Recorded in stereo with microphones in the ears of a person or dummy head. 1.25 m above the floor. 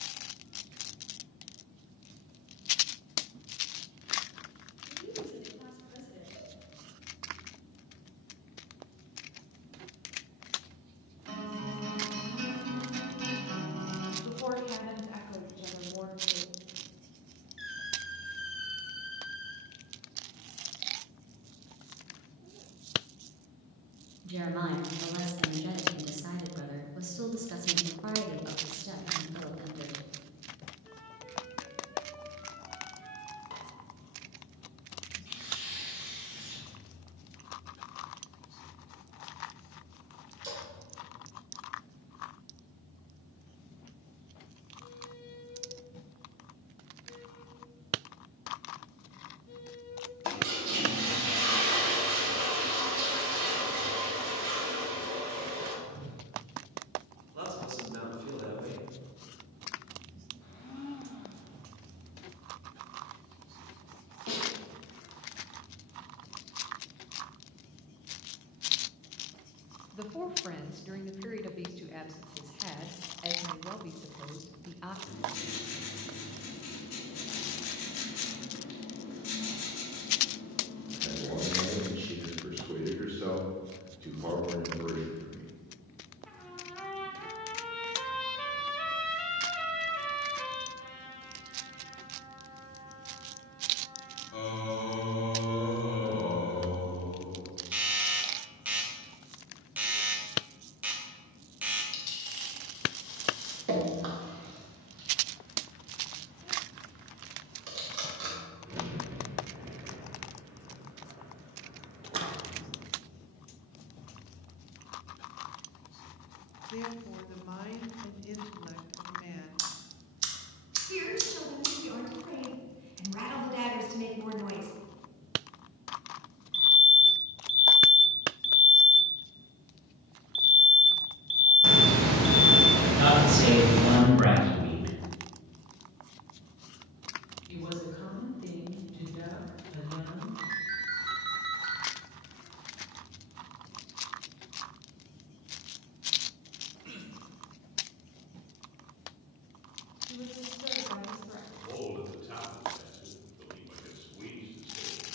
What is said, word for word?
The four cannons echoed each other mournfully. Jeremiah, the less energetic and decided brother, was still discussing the propriety of his step when Philip entered. Lots of us on the mountain feel that way. The four friends, during the period of these two absences, had, as may well be supposed, the opposite. I had long known that she had persuaded herself to harbor an aversion for me. Therefore, the mind and intellect of man. Here, children, we aren't afraid. And rattle the daggers to make more noise. God save one bracky weed. It was a common thing to duck a young He was disturbed by this threat. The hole at the top was massive. Believe I could squeeze to save.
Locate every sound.
4.9 s a woman speaking: 45° left (ahead or behind), 3 m
6.3 s a cowbell: 50° right (ahead or behind), 1.1 m
11.3 s a guitar: 75° right (ahead or behind), 1.6 m
14.2 s a woman speaking: 85° left, 0.8 m
17.6 s a squeak: centre (ahead or behind), 0.5 m
24.2 s a woman speaking: 75° right (ahead or behind), 1.1 m
30.8 s a flute: 10° left (ahead or behind), 1.3 m
33.5 s a pop: 55° left (ahead or behind), 1.2 m
35.2 s tearing paper: 10° right (ahead or behind), 1.6 m
40.4 s a splash: 15° right (ahead or behind), 2 m
44.8 s a squeak: 45° left (ahead or behind), 0.7 m
50.2 s a toilet flushing: 50° right (ahead or behind), 3 m
55.9 s a whoosh: 85° right, 1.1 m
57.3 s a man speaking: 75° right (ahead or behind), 2.0 m
60.4 s a blender: 15° left (ahead or behind), 0.7 m
64.3 s a snare drum: 75° left (ahead or behind), 2 m
69.9 s a woman speaking: 5° right (ahead or behind), 0.7 m
75.0 s writing: 75° left (ahead or behind), 1.4 m
80.9 s a man speaking: 15° right (ahead or behind), 1.4 m
86.3 s a trumpet: 5° left (ahead or behind), 0.7 m
90.8 s a trumpet: 25° right (ahead or behind), 2 m
94.3 s singing: 60° left (ahead or behind), 1.0 m
97.7 s a doorbell: 10° right (ahead or behind), 0.6 m
101.9 s a dropped coin: 65° left (ahead or behind), 1.2 m
103.7 s dripping: 65° right (ahead or behind), 1.2 m
108.7 s a crack: 15° right (ahead or behind), 1.0 m
112.0 s a splash: 30° right (ahead or behind), 0.7 m
116.7 s a woman speaking: 65° left (ahead or behind), 0.6 m
119.6 s ticking: 75° right (ahead or behind), 0.8 m
120.9 s a woman speaking: 85° right, 3 m
126.5 s a fire alarm: 5° right (ahead or behind), 1.3 m
131.6 s a hiss: 80° right, 1.1 m
133.0 s a man speaking: 75° right (ahead or behind), 2 m
137.5 s a woman speaking: 45° left (ahead or behind), 3 m
140.4 s a ringtone: 20° right (ahead or behind), 0.6 m
146.8 s throat clearing: 25° right (ahead or behind), 0.6 m
150.1 s a woman speaking: 75° left (ahead or behind), 0.7 m
151.5 s a man speaking: 5° right (ahead or behind), 2 m